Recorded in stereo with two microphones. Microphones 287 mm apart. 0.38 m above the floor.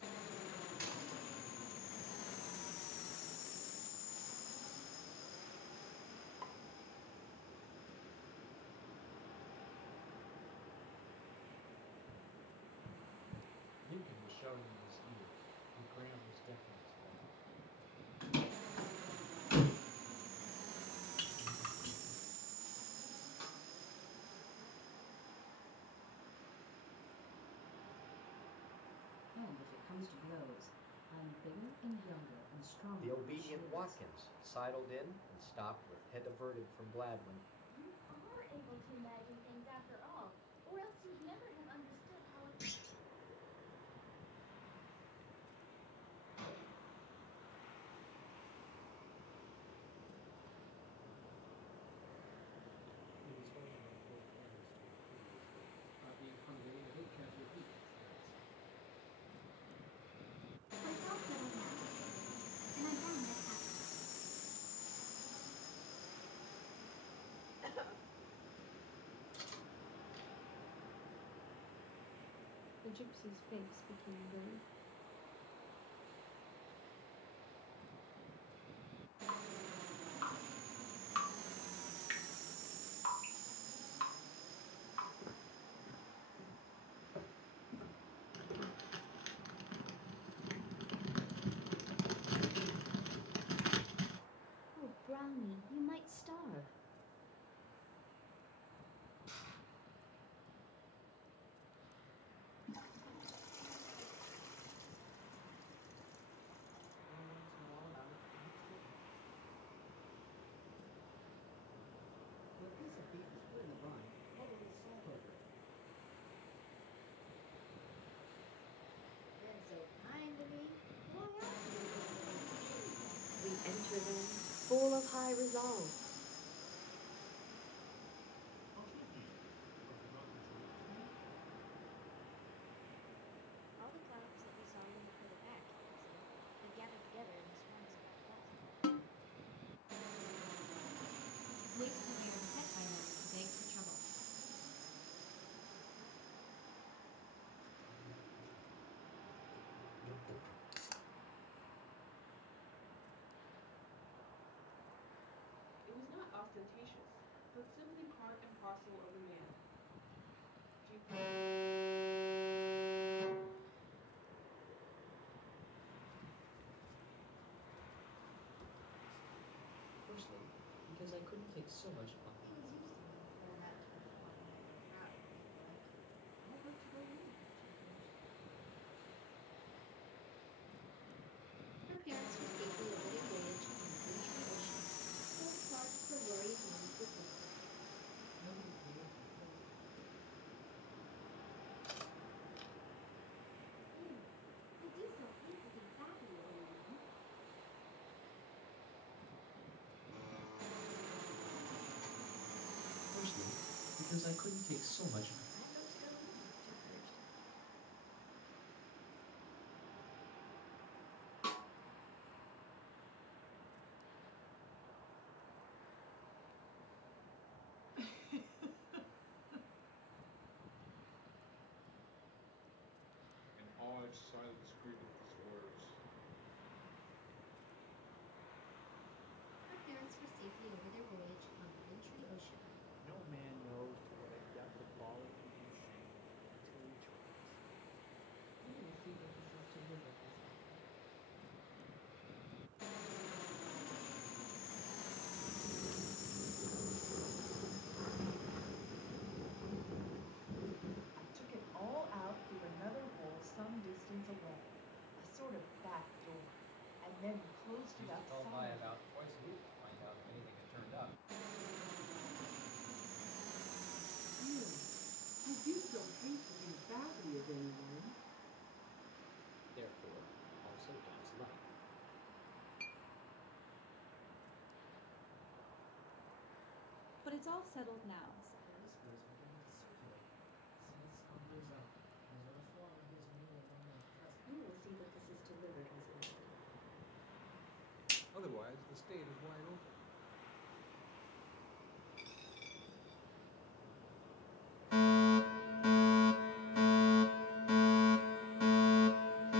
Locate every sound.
0.8 s dishes clattering: 30° right (ahead or behind), 1.6 m
6.4 s a pop: 5° right (ahead or behind), 0.6 m
12.1 s tapping: 80° right, 0.9 m
13.8 s a man speaking: 20° right (ahead or behind), 1.9 m
18.2 s a door slam: 70° right (ahead or behind), 3 m
21.2 s a rattle: 30° right (ahead or behind), 2.5 m
23.4 s a snare drum: 40° right (ahead or behind), 2 m
29.4 s a woman speaking: 55° right (ahead or behind), 2 m
33.0 s a man speaking: 5° left (ahead or behind), 1.3 m
37.7 s a woman speaking: 5° right (ahead or behind), 1.3 m
42.6 s a clunk: 35° left (ahead or behind), 0.7 m
46.4 s a gunshot: 80° right, 1.1 m
53.2 s a man speaking: 20° right (ahead or behind), 1.4 m
56.0 s a man speaking: 60° right (ahead or behind), 2.5 m
60.8 s a woman speaking: 65° right (ahead or behind), 3.5 m
67.6 s a cough: 5° right (ahead or behind), 1.5 m
69.3 s cutlery clinking: 45° right (ahead or behind), 1.8 m
72.8 s a woman speaking: 20° left (ahead or behind), 1.1 m
79.3 s dripping: 55° right (ahead or behind), 2 m
85.2 s footsteps: 35° right (ahead or behind), 2.0 m; by 89.3 s 80° right, 2.5 m
88.3 s crumpling: 50° right (ahead or behind), 0.9 m
94.8 s a woman speaking: 5° left (ahead or behind), 0.9 m
99.3 s crushing: 80° right, 2.5 m
102.7 s a toilet flushing: 10° left (ahead or behind), 0.7 m
107.1 s a man speaking: 10° left (ahead or behind), 1.6 m
112.6 s a man speaking: 40° right (ahead or behind), 3 m
119.2 s a woman speaking: 60° right (ahead or behind), 4.5 m
123.4 s a woman speaking: 5° right (ahead or behind), 1.2 m
128.7 s a man speaking: 25° right (ahead or behind), 2.5 m
133.8 s a woman speaking: 25° right (ahead or behind), 0.8 m
138.8 s a snare drum: 55° left (ahead or behind), 0.7 m
141.7 s a woman speaking: 55° right (ahead or behind), 2.5 m
147.6 s a drawer: 70° right (ahead or behind), 4 m
150.7 s a pop: 30° left (ahead or behind), 0.8 m
155.9 s a woman speaking: 65° right (ahead or behind), 5 m
161.1 s an alarm: 5° right (ahead or behind), 0.8 m
165.8 s writing: 70° right (ahead or behind), 3 m
170.1 s a man speaking: 15° right (ahead or behind), 1.9 m
172.4 s a woman speaking: 65° right (ahead or behind), 3 m
176.4 s a woman speaking: 60° right (ahead or behind), 4 m
181.9 s a woman speaking: 30° right (ahead or behind), 5 m
188.4 s a woman speaking: 65° right (ahead or behind), 2.5 m
191.8 s cutlery clinking: 5° left (ahead or behind), 1.0 m
193.9 s a woman speaking: 55° right (ahead or behind), 3 m
200.1 s a blender: 15° right (ahead or behind), 1.8 m
203.1 s a man speaking: 45° right (ahead or behind), 1.9 m
205.5 s a woman speaking: 55° right (ahead or behind), 1.3 m
211.4 s a snare drum: 60° right (ahead or behind), 3.5 m
217.9 s a giggle: 80° right, 0.9 m
223.6 s a man speaking: 40° right (ahead or behind), 1.8 m
229.7 s a woman speaking: 45° right (ahead or behind), 4 m
233.0 s a man speaking: 5° right (ahead or behind), 0.8 m
238.6 s a woman speaking: 20° left (ahead or behind), 1.4 m
245.4 s snoring: 5° right (ahead or behind), 1.1 m
251.2 s a woman speaking: centre (ahead or behind), 1.8 m
258.0 s a man speaking: 25° right (ahead or behind), 2.5 m
264.4 s a woman speaking: 65° right (ahead or behind), 5 m
269.8 s a man speaking: 20° right (ahead or behind), 1.1 m
272.8 s a clink: 5° left (ahead or behind), 0.6 m
277.2 s a woman speaking: 20° left (ahead or behind), 0.8 m
278.7 s a man speaking: 70° right (ahead or behind), 4 m
284.5 s a woman speaking: 30° right (ahead or behind), 1.8 m
286.2 s a clap: 30° right (ahead or behind), 1.4 m
288.3 s a man speaking: centre (ahead or behind), 1.0 m
292.2 s a dropped coin: 25° right (ahead or behind), 2.0 m
294.9 s a fire alarm: 45° right (ahead or behind), 3.5 m